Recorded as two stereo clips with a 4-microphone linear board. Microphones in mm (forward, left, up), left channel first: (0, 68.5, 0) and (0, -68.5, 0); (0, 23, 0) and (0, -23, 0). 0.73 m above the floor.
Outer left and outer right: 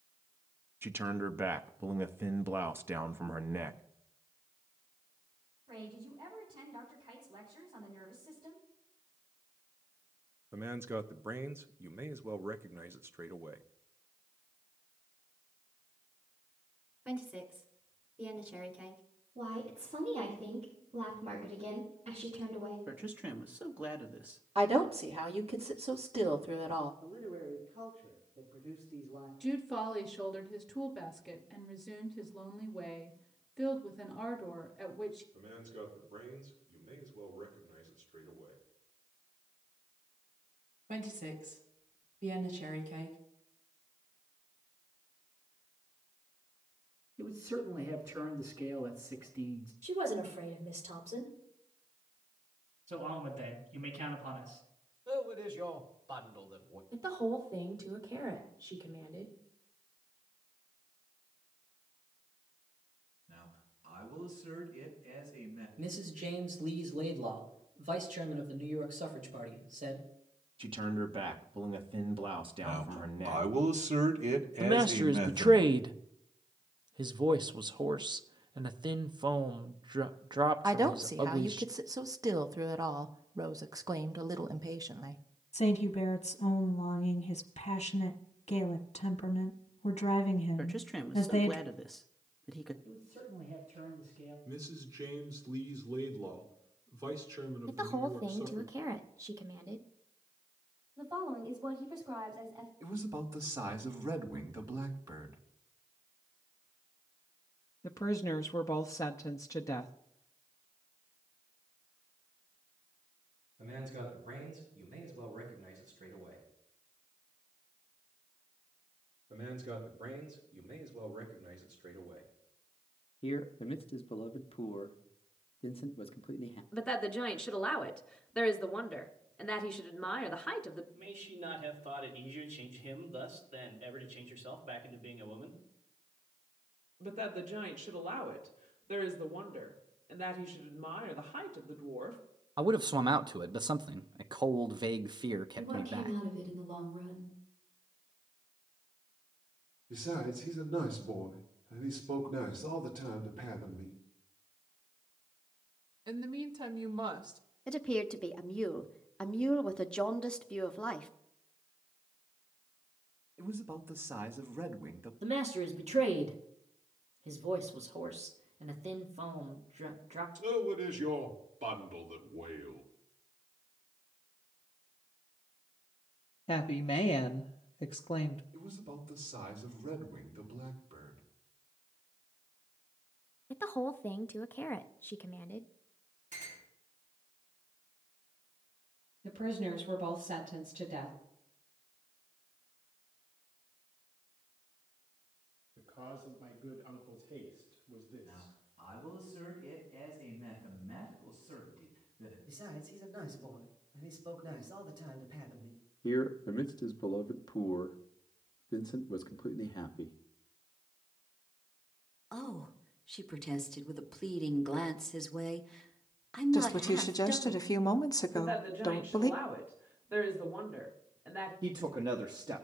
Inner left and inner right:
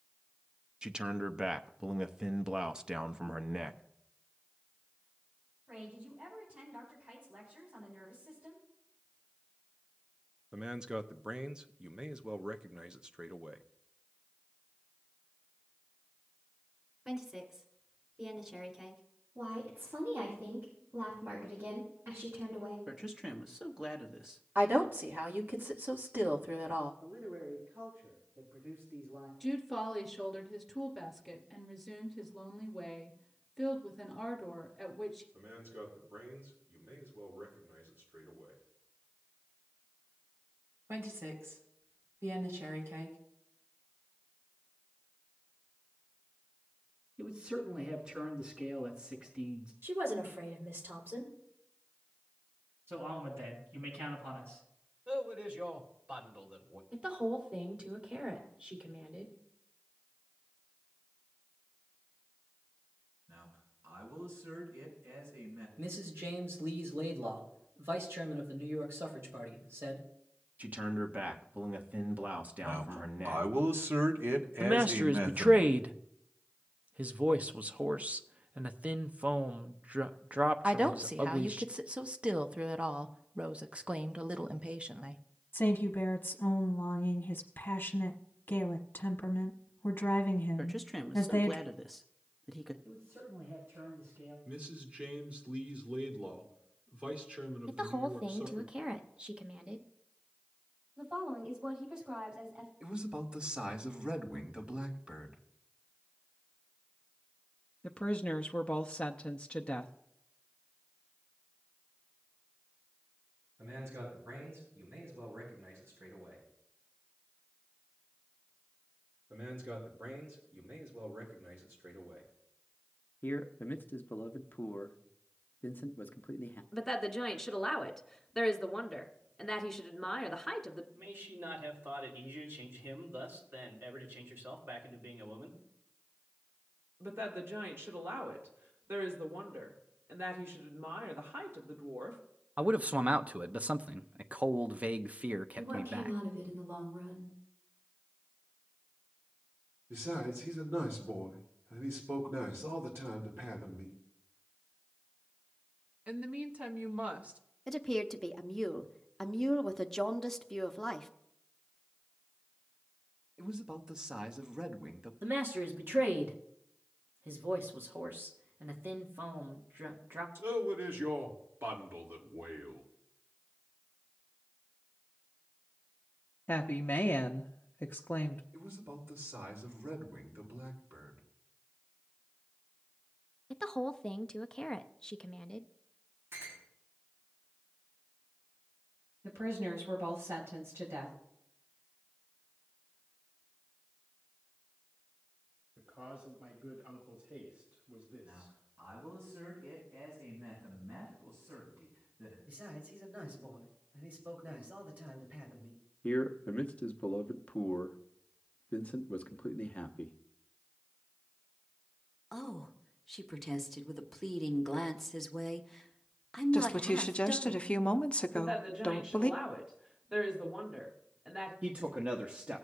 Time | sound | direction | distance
0.8 | a man speaking | 15° right (ahead or behind) | 0.6 m
5.7 | a woman speaking | 35° right (ahead or behind) | 4.5 m
10.5 | a man speaking | 15° right (ahead or behind) | 0.6 m
17.1 | a woman speaking | 15° right (ahead or behind) | 3 m
19.4 | a woman speaking | 60° right (ahead or behind) | 6 m
22.9 | a man speaking | 10° right (ahead or behind) | 1.0 m
24.6 | a woman speaking | 45° right (ahead or behind) | 1.5 m
27.0 | a man speaking | 60° right (ahead or behind) | 5.5 m
29.4 | a woman speaking | 5° right (ahead or behind) | 2 m
35.3 | a man speaking | 70° right (ahead or behind) | 5 m
40.9 | a woman speaking | 75° right (ahead or behind) | 4 m
47.2 | a man speaking | 25° right (ahead or behind) | 6 m
49.8 | a woman speaking | 60° right (ahead or behind) | 3.5 m
52.9 | a man speaking | 65° right (ahead or behind) | 7 m
55.1 | a man speaking | 35° right (ahead or behind) | 2.5 m
56.9 | a woman speaking | 25° right (ahead or behind) | 2.5 m
63.3 | a man speaking | 75° right (ahead or behind) | 6.5 m
65.8 | a man speaking | 75° right (ahead or behind) | 3.5 m
70.6 | a man speaking | 40° right (ahead or behind) | 1.3 m
72.6 | a man speaking | 60° right (ahead or behind) | 1.2 m
74.6 | a man speaking | 35° right (ahead or behind) | 0.6 m
80.6 | a woman speaking | 25° right (ahead or behind) | 0.6 m
85.5 | a woman speaking | 50° left (ahead or behind) | 0.9 m
90.6 | a man speaking | centre (ahead or behind) | 0.6 m
92.8 | a man speaking | 75° right (ahead or behind) | 7.5 m
94.5 | a man speaking | 30° right (ahead or behind) | 2 m
97.7 | a woman speaking | 25° right (ahead or behind) | 1.2 m
101.0 | a woman speaking | 30° right (ahead or behind) | 5.5 m
102.8 | a man speaking | 25° right (ahead or behind) | 2 m
107.8 | a woman speaking | 25° left (ahead or behind) | 0.6 m
113.6 | a man speaking | 70° right (ahead or behind) | 7 m
119.3 | a man speaking | 65° right (ahead or behind) | 2 m
123.2 | a man speaking | 45° left (ahead or behind) | 0.7 m
126.7 | a woman speaking | 5° left (ahead or behind) | 1.5 m
130.9 | a man speaking | 65° right (ahead or behind) | 3 m
137.0 | a woman speaking | 70° right (ahead or behind) | 3 m
142.6 | a man speaking | 30° right (ahead or behind) | 0.5 m
145.6 | a woman speaking | 70° right (ahead or behind) | 6 m
149.9 | a man speaking | 70° right (ahead or behind) | 1.9 m
156.1 | a woman speaking | 30° right (ahead or behind) | 1.1 m
157.7 | a woman speaking | 5° left (ahead or behind) | 0.8 m
163.4 | a man speaking | 15° right (ahead or behind) | 0.9 m
165.2 | a man speaking | 55° right (ahead or behind) | 1.5 m
170.3 | a man speaking | 60° right (ahead or behind) | 2 m
176.5 | a woman speaking | 40° left (ahead or behind) | 0.6 m
178.5 | a man speaking | 65° right (ahead or behind) | 3 m
183.5 | a woman speaking | 15° left (ahead or behind) | 0.5 m
186.3 | a clink | 70° right (ahead or behind) | 5 m
189.2 | a woman speaking | 80° right | 4.5 m
195.8 | a man speaking | 40° right (ahead or behind) | 2.5 m
198.2 | a man speaking | 75° right (ahead or behind) | 7 m
202.5 | a man speaking | 35° right (ahead or behind) | 3 m
206.0 | a man speaking | 30° left (ahead or behind) | 0.9 m
212.3 | a woman speaking | 5° left (ahead or behind) | 1.1 m
216.5 | a woman speaking | 25° left (ahead or behind) | 0.6 m
218.3 | a woman speaking | 15° right (ahead or behind) | 2 m
221.6 | a man speaking | 30° right (ahead or behind) | 1.0 m